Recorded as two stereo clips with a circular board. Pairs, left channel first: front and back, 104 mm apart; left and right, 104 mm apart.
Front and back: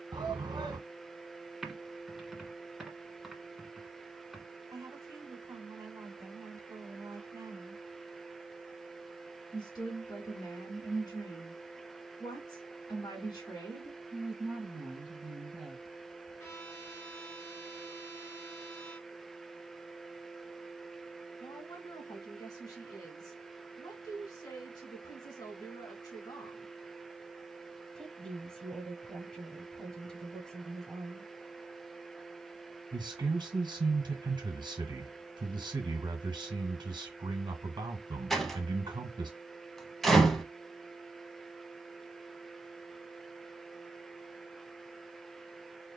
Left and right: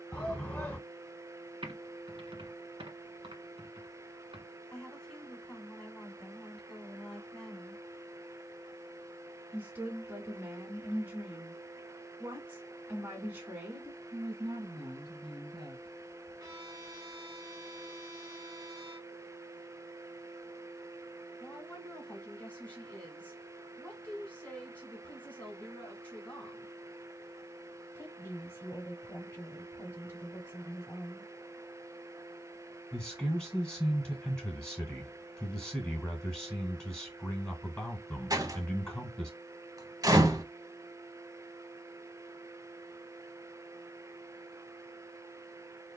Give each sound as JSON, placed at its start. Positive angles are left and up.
{"t": 0.1, "sound": "a shout", "azimuth_deg": 165, "distance_m": 2.0}
{"t": 1.6, "sound": "typing on a keyboard", "azimuth_deg": -95, "distance_m": 1.5}
{"t": 4.7, "sound": "a woman speaking", "azimuth_deg": 170, "distance_m": 1.6}
{"t": 9.5, "sound": "a woman speaking", "azimuth_deg": -25, "distance_m": 2.5}
{"t": 14.1, "sound": "a woman speaking", "azimuth_deg": -100, "distance_m": 1.9}
{"t": 16.4, "sound": "a trumpet", "azimuth_deg": -55, "distance_m": 2.0}
{"t": 21.4, "sound": "a woman speaking", "azimuth_deg": 25, "distance_m": 2.0}
{"t": 27.9, "sound": "a woman speaking", "azimuth_deg": 70, "distance_m": 1.6}
{"t": 32.9, "sound": "a man speaking", "azimuth_deg": 170, "distance_m": 2.0}
{"t": 38.3, "sound": "a door slam", "azimuth_deg": -85, "distance_m": 1.0}